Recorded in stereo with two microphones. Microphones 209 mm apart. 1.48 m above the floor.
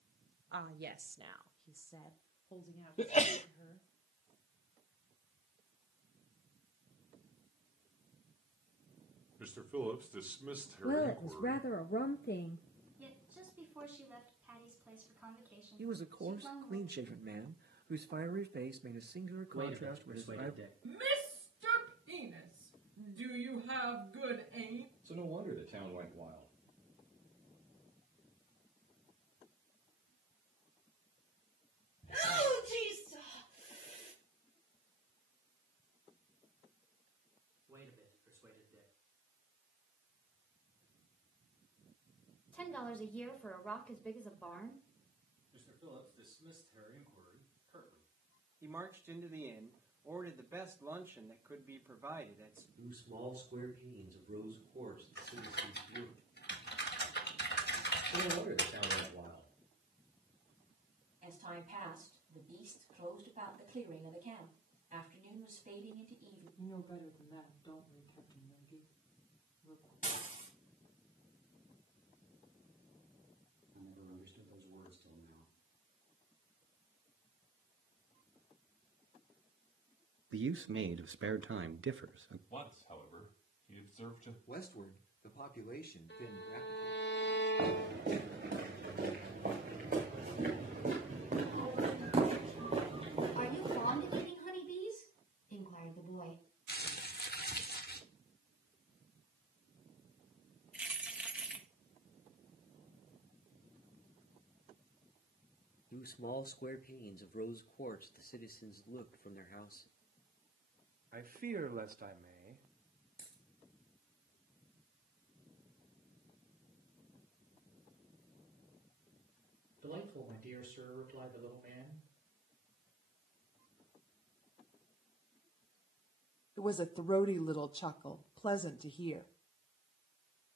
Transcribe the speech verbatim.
Ah, yes, now, he said, holding out his hand to her. Mister Phillips dismissed her Well, inquiry. It was rather a rum thing. Yet, just before she left Patty's place for convocation... He was a coarse, clean-shaven man, whose fiery face made a singular contrast with his eyes. Mister Penis, do you have good aim? So no wonder the town went wild. Oh, jeez! Wait a bit, persuaded Dick. Ten dollars a year for a rock as big as a barn? Mister Phillips dismissed her inquiry curtly. He marched into the inn, ordered the best luncheon that could be provided at two small square panes of rose quartz that citizens viewed. No wonder the town went wild. As time passed, the beasts closed about the clearing of the camp. Afternoon was fading into evening. You know better than that, don't we, Captain Maggie? Look. I never understood those words till now. The use made of spare time differs. Once, however, he observed to westward, the population thinned rapidly. Inquired the boy. Through small square panes of rose quartz the citizens looked from their house. I fear lest I may. Delightful, my dear sir, replied the little man. It was a throaty little chuckle, pleasant to hear.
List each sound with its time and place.
0.5 s a woman speaking: 65° right (ahead or behind), 0.8 m; by 3.9 s 45° left (ahead or behind), 2 m
3.0 s a sneeze: 35° left (ahead or behind), 0.5 m
9.4 s a man speaking: 10° right (ahead or behind), 1.6 m
10.8 s a woman speaking: 50° left (ahead or behind), 0.5 m
13.0 s a woman speaking: 10° right (ahead or behind), 4 m
15.8 s a man speaking: 50° right (ahead or behind), 0.8 m
19.5 s a man speaking: 70° right (ahead or behind), 1.4 m
20.9 s a shout: 70° right (ahead or behind), 0.8 m
25.1 s a man speaking: 35° right (ahead or behind), 1.6 m
32.0 s a shout: 40° left (ahead or behind), 2.5 m
37.7 s a man speaking: 15° right (ahead or behind), 5 m
42.5 s a woman speaking: 5° left (ahead or behind), 2 m
45.5 s a man speaking: 25° right (ahead or behind), 8 m
48.6 s a man speaking: 10° right (ahead or behind), 1.3 m
52.8 s a man speaking: 45° right (ahead or behind), 5 m
55.2 s typing on a keyboard: 55° left (ahead or behind), 1.3 m
58.1 s a man speaking: 55° right (ahead or behind), 5.5 m
61.2 s a woman speaking: 40° right (ahead or behind), 3 m
66.6 s a woman speaking: 20° left (ahead or behind), 5.5 m
70.0 s dishes clattering: 40° left (ahead or behind), 6 m
73.7 s a man speaking: 55° right (ahead or behind), 7.5 m
80.3 s a man speaking: 70° right (ahead or behind), 0.6 m
82.5 s a man speaking: 35° left (ahead or behind), 2.5 m
84.5 s a man speaking: 45° left (ahead or behind), 1.2 m
86.1 s a violin: 60° left (ahead or behind), 0.7 m
87.6 s footsteps: 50° right (ahead or behind), 8 m; by 94.2 s 20° right (ahead or behind), 5.5 m
93.3 s a woman speaking: 40° left (ahead or behind), 5 m
96.7 s crumpling: 50° left (ahead or behind), 1.1 m
100.7 s keys jangling: 5° right (ahead or behind), 1.0 m
105.9 s a man speaking: 45° left (ahead or behind), 0.7 m
111.1 s a man speaking: 45° right (ahead or behind), 0.7 m
113.2 s a dropped coin: 65° left (ahead or behind), 3 m
119.8 s a man speaking: 45° right (ahead or behind), 7 m
126.6 s a woman speaking: 25° left (ahead or behind), 0.6 m